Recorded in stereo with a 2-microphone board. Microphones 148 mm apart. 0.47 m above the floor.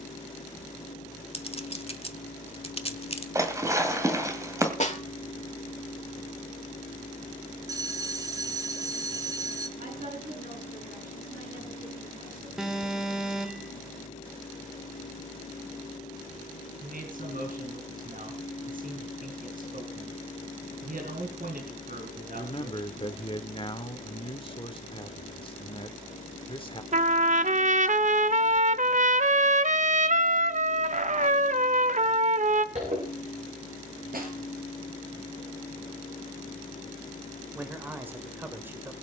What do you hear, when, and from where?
1.3 s a clink: 45° left (ahead or behind), 1.1 m
3.4 s dishes clattering: 20° right (ahead or behind), 1.9 m
4.8 s a snare drum: 55° left (ahead or behind), 1.3 m
7.7 s a bell: 25° right (ahead or behind), 0.9 m
9.8 s a woman speaking: 75° right (ahead or behind), 6.5 m
12.6 s an alarm: 5° right (ahead or behind), 1.4 m
16.8 s a man speaking: 75° right (ahead or behind), 3.5 m
22.4 s a man speaking: 40° left (ahead or behind), 0.9 m
26.9 s a trumpet: 55° right (ahead or behind), 0.7 m
32.8 s a zipper: 55° right (ahead or behind), 6.5 m
34.1 s a snare drum: 80° right, 4.5 m
37.5 s a man speaking: 15° right (ahead or behind), 1.5 m